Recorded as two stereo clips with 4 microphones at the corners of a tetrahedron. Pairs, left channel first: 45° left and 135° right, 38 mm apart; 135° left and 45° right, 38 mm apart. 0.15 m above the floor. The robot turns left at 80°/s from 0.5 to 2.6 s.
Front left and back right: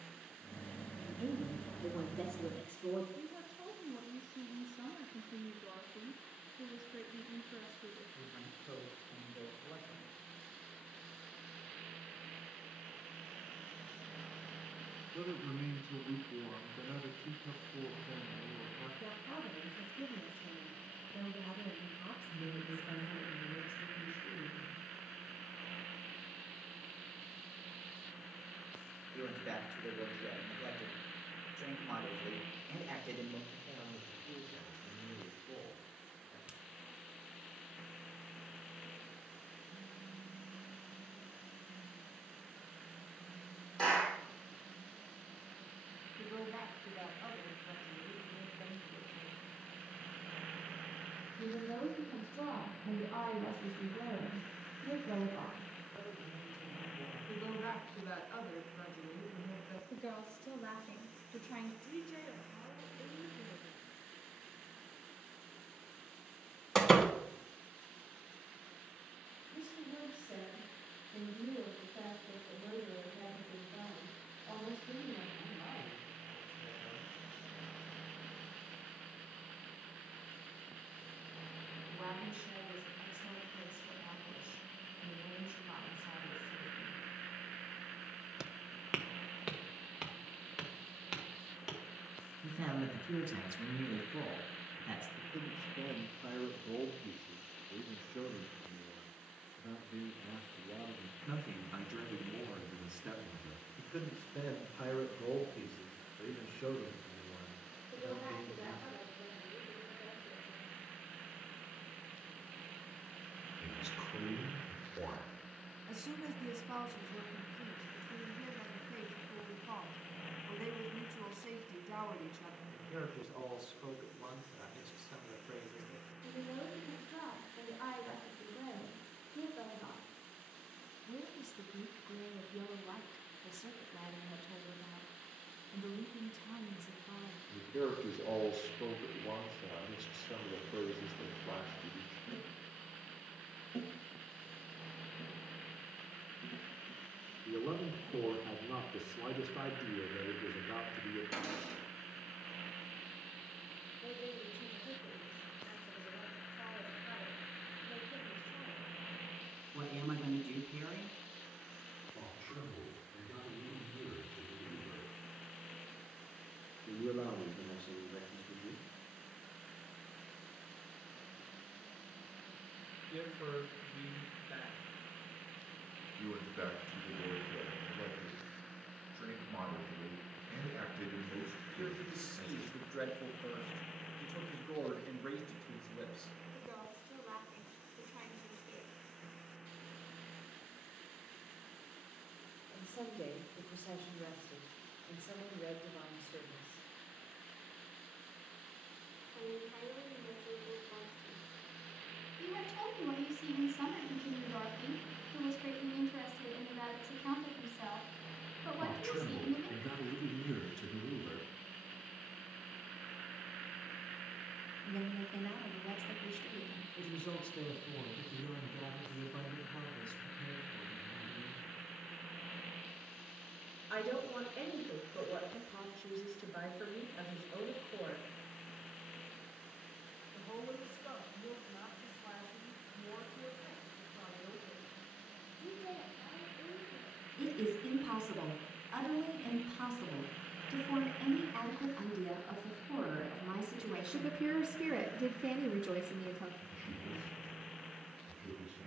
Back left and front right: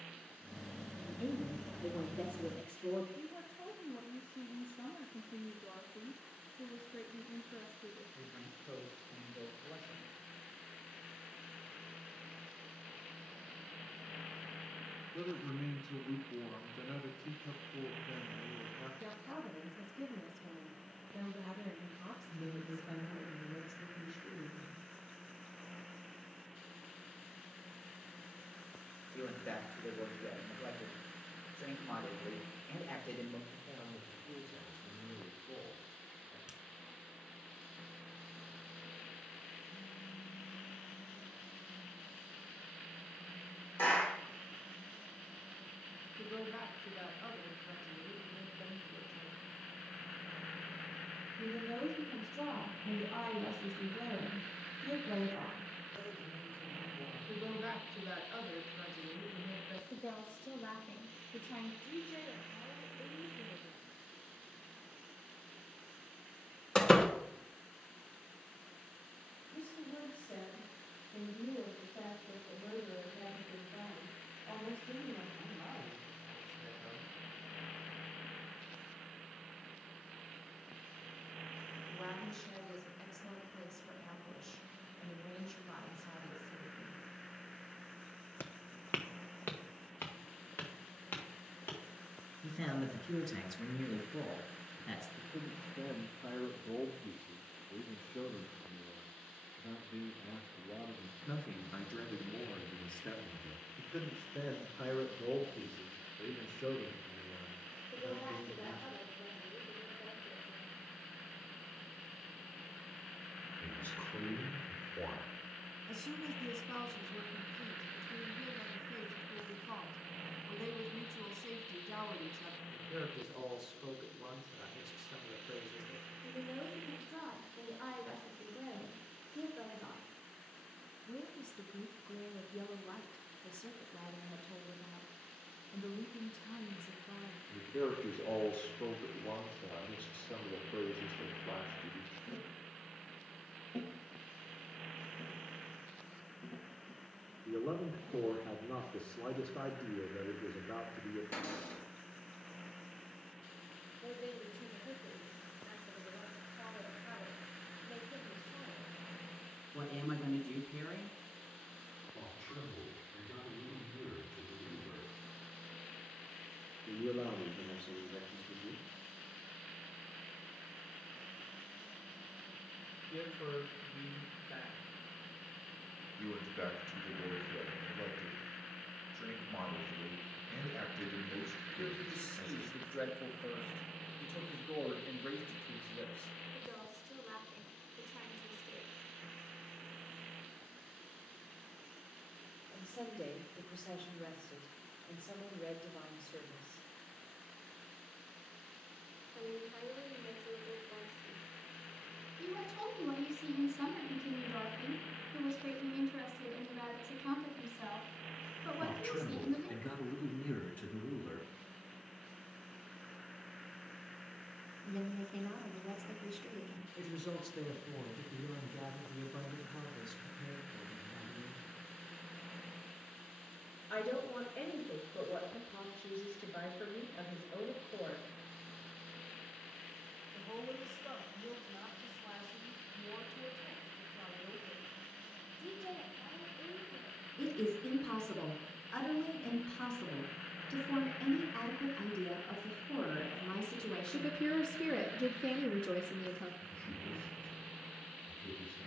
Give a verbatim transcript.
Anyway, they went desolate next door. And what told them what you see in summer, continued Dorothy, who was greatly interested. We rent coats and go flushing. Let it remain till lukewarm, then add a teacupful of honey or half. Now Providence has given us honey. Now gather and make oxen. Then it is found in the next street. He went back to the work he had neglected, drank moderately, and acted in most profound with theaters and nearly full. To go back to that other recreational banquet. When the nose becomes dry and the eye restlessly glaring, give way off. To go back to that other tragedy we had bet. The girls, still laughing, were trying to teach her how they did. Mister Woods said, in view of the fact that the murderer hadn't been found, almost anyone. All right, Alice echoed. The wagon shed was an excellent place for ambush, and arranged by inside was safety. He found that the fuel tanks were nearly full. That's he couldn't spend pirate gold pieces or even show them to anyone without being asked to water them. Nothing I dreaded more than a stepmother. He couldn't spend pirate gold pieces or even show them to anyone to without go back being to that asked. Other tragedy we had bet with him. It was cruel and horrible. As soon as the espousals were complete, between his and the faithful we fought, for they with mutual safety dowered each other. The characters all spoke at once, and I mixed some of the phrases that... When the nose becomes dry and the eye restlessly glaring, give way off. Where is the great glare of yellow light the circuit wagon had told about, and the leaping tongues of fire? The characters all spoke at once, and I mixed some of the phrases they flashed at each other. The eleventh Corps had not the slightest idea that it was about to be attacked. No dignity to Hercules, after his electric fall in trouble, to make him his triumph garment. What am I going to do, Perry? Bob trembled and got a little nearer to the wheelbird. Will you allow me to have some breakfast with you? Give her you back. He went back to the work he had neglected, drank moderately, and acted in most... Percy just seized the dreadful thirst. He took his gourd and raised it to his lips. The girls, still laughing, were trying to escape. On Sunday, the procession rested, and someone read divine service. From an entirely immeasurable quantity. You have told me what you see in summer, continued Dorothy, who was greatly interested in the rabbit's account of himself. But what Bob do you see in the winter? And got a little nearer to the ruler. And then when they came out on the wet, slippery street again. It results, therefore, that the young gather the abundant harvest prepared for them by the Lord. I don't want anything but what Papa chooses to buy for me of his own accord. The whole of the stuff yields not to slashing, nor to attempt to pry it open. D J Apollo anywhere. It is impossible, utterly impossible, to form any adequate idea of the horror of my situation. With a purer spirit did Fanny rejoice in the atonement. She listened to him until his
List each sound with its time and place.
1.0 s a woman speaking: 145° right, 2.5 m; by 3.0 s 90° left, 2.5 m
3.1 s a woman speaking: 140° left, 2.5 m
8.2 s a man speaking: 65° left, 2 m
15.1 s a man speaking: 170° right, 1.3 m
19.0 s a woman speaking: 45° left, 2.5 m
22.3 s a woman speaking: 65° left, 2.5 m
29.1 s a man speaking: 160° left, 2.5 m
33.5 s a man speaking: 115° left, 3.5 m
36.5 s a finger snap: 95° right, 1.5 m
39.7 s a pop: 85° left, 1.9 m
43.8 s a clap: 115° left, 4 m
46.2 s a woman speaking: 145° left, 1.1 m
51.4 s a woman speaking: 45° left, 1.9 m
55.9 s a man speaking: 155° left, 4.5 m
57.3 s a woman speaking: 40° left, 1.4 m
59.9 s a woman speaking: 115° left, 2.5 m
61.8 s a woman speaking: 105° left, 1.8 m
66.8 s a door slam: 110° left, 1.0 m
69.5 s a woman speaking: 155° left, 4.5 m
75.4 s a man speaking: 60° left, 3.5 m
81.9 s a woman speaking: 155° right, 1.7 m
88.4 s footsteps: 155° left, 0.5 m; by 91.8 s 145° left, 3 m
92.4 s a man speaking: 150° right, 1.7 m
95.2 s a man speaking: 130° left, 2.5 m
101.2 s a man speaking: 165° left, 1.7 m
103.8 s a man speaking: 100° left, 2 m
107.9 s a woman speaking: 145° left, 3.5 m
113.6 s a man speaking: 155° left, 3 m
115.9 s a woman speaking: 175° right, 1.1 m
122.7 s a man speaking: 105° right, 1.3 m
126.2 s a woman speaking: 60° left, 1.7 m
131.1 s a woman speaking: 130° left, 1.2 m
137.5 s a man speaking: 135° left, 2.5 m
142.3 s tapping: 110° left, 2 m
147.4 s a man speaking: 155° left, 1.9 m
151.3 s a cupboard door: 125° left, 4.5 m
154.0 s a woman speaking: 85° left, 3 m
159.7 s a woman speaking: 175° left, 1.6 m
162.1 s a man speaking: 105° left, 4.5 m
166.9 s a man speaking: 95° left, 2.5 m
173.1 s a man speaking: 165° left, 2 m
176.2 s a man speaking: 155° right, 1.6 m
181.7 s a man speaking: 115° left, 2.5 m
186.5 s a woman speaking: 130° right, 1.4 m
192.7 s a woman speaking: 85° left, 3.5 m
199.3 s a woman speaking: 115° right, 1.3 m
202.4 s a woman speaking: 75° right, 1.6 m
208.8 s a man speaking: 120° left, 2 m
214.8 s a woman speaking: 60° left, 1.2 m
217.0 s a woman speaking: 75° left, 1.8 m
223.9 s a woman speaking: 125° left, 3 m
230.3 s a woman speaking: 65° left, 3 m
235.6 s a woman speaking: 85° left, 4 m
237.4 s a woman speaking: straight behind, 1.7 m
244.1 s a woman speaking: 175° left, 1.3 m
246.6 s a man speaking: 165° left, 3 m